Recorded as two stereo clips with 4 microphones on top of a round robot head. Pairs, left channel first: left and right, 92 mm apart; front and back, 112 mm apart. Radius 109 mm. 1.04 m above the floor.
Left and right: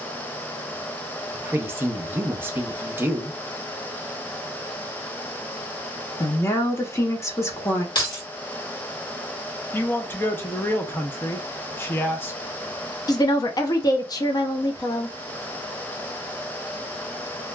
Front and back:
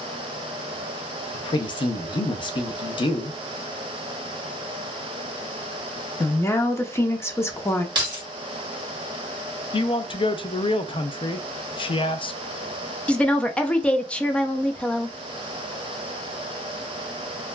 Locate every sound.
1.3 s a woman speaking: 30° right, 0.6 m
6.2 s a woman speaking: 50° left, 0.8 m
8.0 s keys jangling: 130° left, 1.5 m
9.7 s a man speaking: 30° left, 0.6 m
13.1 s a woman speaking: 75° left, 0.6 m